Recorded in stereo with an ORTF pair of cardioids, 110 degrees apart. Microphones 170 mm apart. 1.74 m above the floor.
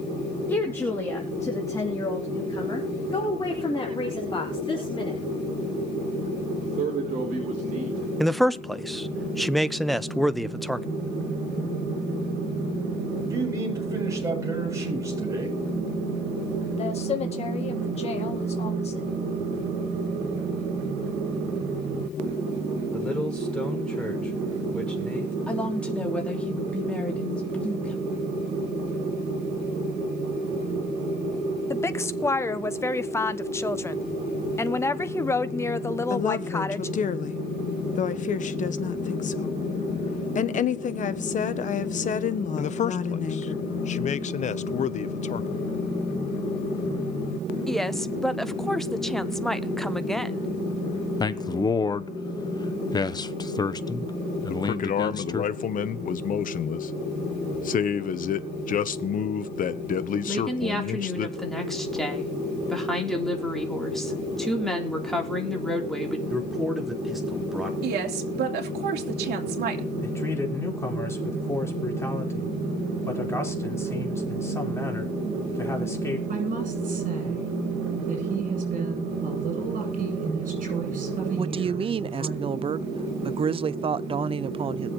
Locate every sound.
0.5 s a woman speaking: 10° left, 2.5 m; by 5.2 s 25° left, 5.5 m
6.6 s a man speaking: 45° right, 4.5 m
8.2 s a man speaking: straight ahead, 0.8 m
13.3 s a man speaking: 20° right, 8 m
16.8 s a woman speaking: 35° left, 1.7 m
22.9 s a man speaking: 5° left, 7 m
25.5 s a woman speaking: 5° left, 3 m
31.7 s a woman speaking: 15° left, 1.0 m
36.1 s a woman speaking: 50° left, 1.1 m
42.6 s a man speaking: 45° left, 0.7 m
47.7 s a woman speaking: straight ahead, 0.9 m
51.2 s a man speaking: 25° left, 1.0 m
54.5 s a man speaking: 50° left, 1.0 m
60.3 s a woman speaking: straight ahead, 3.5 m
66.3 s a man speaking: straight ahead, 4.5 m
67.8 s a woman speaking: 65° right, 3 m
70.0 s a man speaking: 15° left, 4.5 m
76.3 s a woman speaking: 50° right, 9 m
81.4 s a woman speaking: 30° right, 0.6 m